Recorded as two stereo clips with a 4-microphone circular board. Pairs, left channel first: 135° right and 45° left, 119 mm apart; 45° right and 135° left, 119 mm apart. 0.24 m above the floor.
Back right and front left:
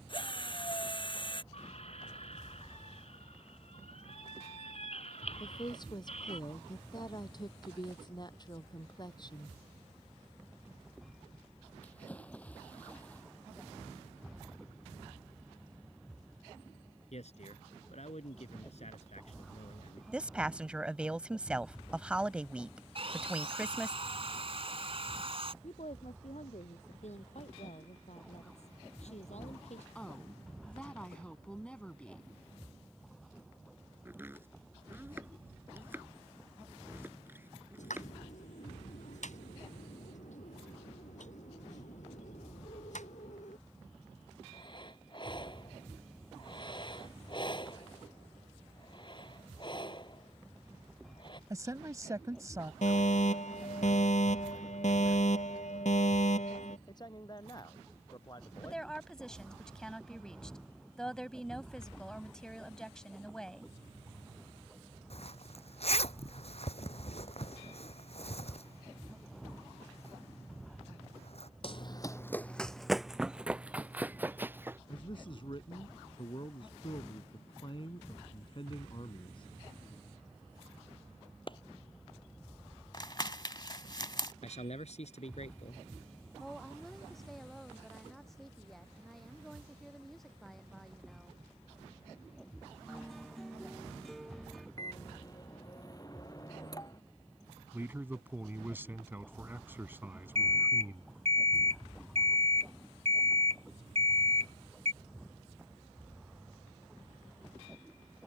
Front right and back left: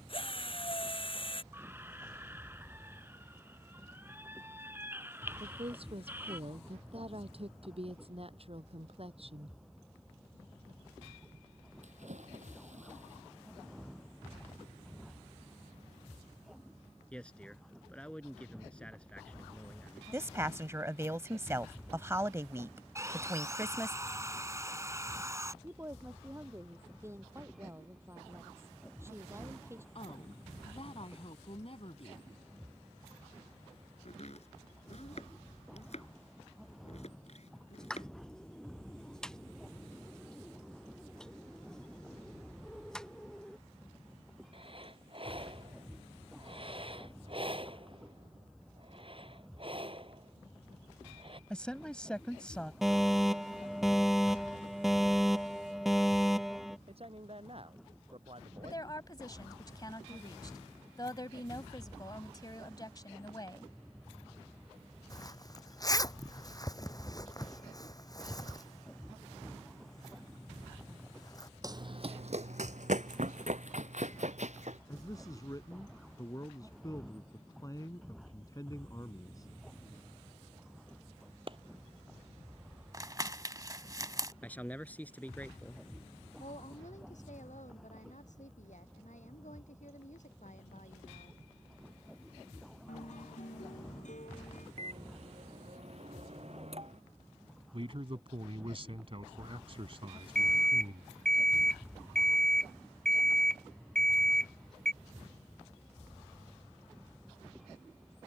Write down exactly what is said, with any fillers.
The face was pale, but that I took to be its natural complexion. Yes, dear, but I wouldn't give him the satisfaction of knowing that. This passenger avails himself of holiday week between Christmas. You boys must be hungry. He's doing quite well with five minutes. She is always fixed. Oh, that I hope will never be. I sent my second son. It's hanging there now, replied the boy. But there are positions which cannot be reached, though there be no physical or material objection in the way. As this is written, the world is filled with the clang of contending armies. I shall never cease to be grateful. Oh, I'm willing to stay alone, but I'm not sleepy yet, and I am going to hear the music by and by, you know. Later, the pony was sent out for exercise with cream.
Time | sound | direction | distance
0.1 | a drill | 85° right | ?
1.5 | a squeak | 155° right | ?
5.4 | a woman speaking | 170° left | ?
11.8 | a splash | 145° left | ?
17.1 | a man speaking | 125° right | ?
20.1 | a woman speaking | 110° left | ?
22.9 | sawing | 75° left | ?
25.6 | a woman speaking | 155° right | ?
27.0 | a woman speaking | 155° right | ?
29.9 | a woman speaking | 55° right | ?
34.0 | chopping | 25° right | ?
37.8 | a pop | 130° right | ?
44.5 | breathing | 175° left | ?
51.5 | a woman speaking | 30° left | ?
52.8 | a fire alarm | 135° right | ?
56.9 | a man speaking | 170° left | ?
58.6 | a woman speaking | 55° right | ?
65.1 | a zipper | 105° right | ?
71.6 | running footsteps | 165° right | ?
74.9 | a man speaking | 100° right | ?
81.5 | a clap | straight behind | ?
82.9 | crumpling | 175° right | ?
84.4 | a man speaking | 120° right | ?
86.4 | a woman speaking | 45° right | ?
92.9 | a guitar | 45° right | ?
94.8 | a microwave | 165° left | ?
97.7 | a man speaking | 115° left | ?
100.3 | an alarm clock | 40° left | ?